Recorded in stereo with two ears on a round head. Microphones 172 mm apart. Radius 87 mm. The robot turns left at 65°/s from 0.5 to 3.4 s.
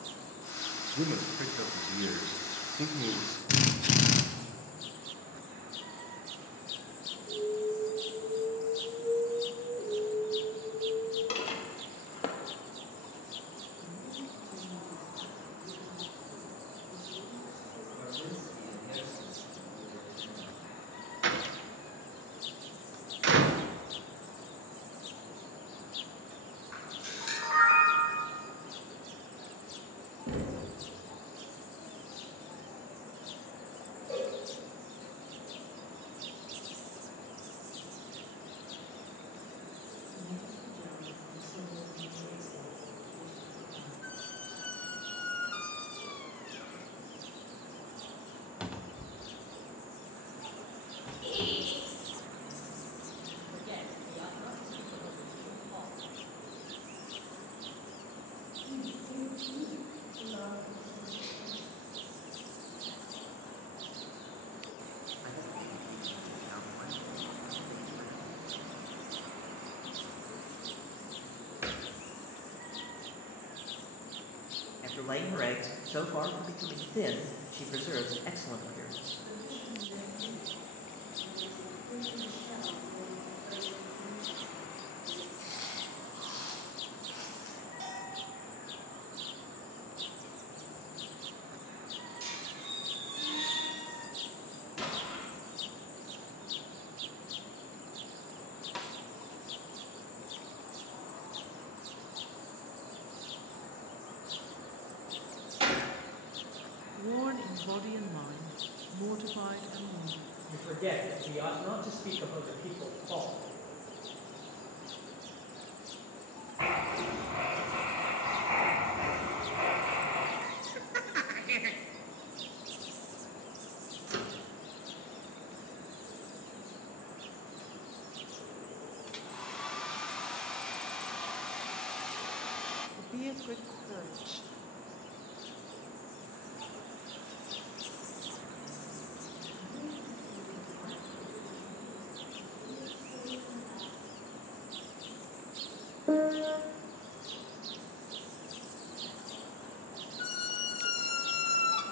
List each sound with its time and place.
0.9 s a man speaking: 30° right, 1.1 m; by 3.4 s 175° left, 1.1 m
3.5 s a drill: 40° left (ahead or behind), 0.7 m
7.3 s an alarm: centre (ahead or behind), 7 m
11.3 s dishes clattering: 30° left (ahead or behind), 1.3 m
13.8 s a woman speaking: 15° right (ahead or behind), 4.5 m
17.9 s a man speaking: 15° right (ahead or behind), 4 m
21.2 s a door slam: 60° right (ahead or behind), 0.7 m
26.7 s a camera shutter: centre (ahead or behind), 7 m
30.3 s knocking: 65° right (ahead or behind), 1.6 m
34.1 s a cowbell: 15° left (ahead or behind), 7 m
40.1 s a woman speaking: 20° right (ahead or behind), 4 m
44.0 s a squeak: 5° left (ahead or behind), 0.5 m
48.6 s a cupboard door: 5° right (ahead or behind), 0.7 m
51.2 s a giggle: 5° right (ahead or behind), 6 m
53.4 s a woman speaking: 25° right (ahead or behind), 2.5 m
58.6 s a woman speaking: 20° left (ahead or behind), 7 m
61.2 s a camera shutter: 30° left (ahead or behind), 6 m
65.2 s a man speaking: 75° right (ahead or behind), 1.5 m
71.6 s a thud: 15° right (ahead or behind), 0.9 m
74.8 s a man speaking: 15° left (ahead or behind), 1.5 m
79.2 s a woman speaking: 75° right (ahead or behind), 4.5 m
85.4 s chewing: 15° left (ahead or behind), 4.5 m
87.8 s a bell: 35° right (ahead or behind), 2 m
92.2 s a squeak: 50° right (ahead or behind), 2.5 m
94.8 s an explosion: centre (ahead or behind), 3.5 m
98.8 s a snare drum: centre (ahead or behind), 1.2 m
105.6 s a door slam: 30° right (ahead or behind), 1.4 m
107.0 s a woman speaking: 80° right, 0.7 m
110.5 s a woman speaking: 10° right (ahead or behind), 2 m
116.6 s writing: 15° right (ahead or behind), 5 m
120.4 s laughter: 55° right (ahead or behind), 0.8 m
124.1 s a microwave: 55° right (ahead or behind), 1.0 m
129.1 s a hair dryer: 5° left (ahead or behind), 0.7 m
133.0 s a woman speaking: 5° right (ahead or behind), 0.7 m
139.5 s a woman speaking: centre (ahead or behind), 3.5 m
146.1 s a piano: 15° right (ahead or behind), 0.6 m
150.2 s a squeak: 30° left (ahead or behind), 0.6 m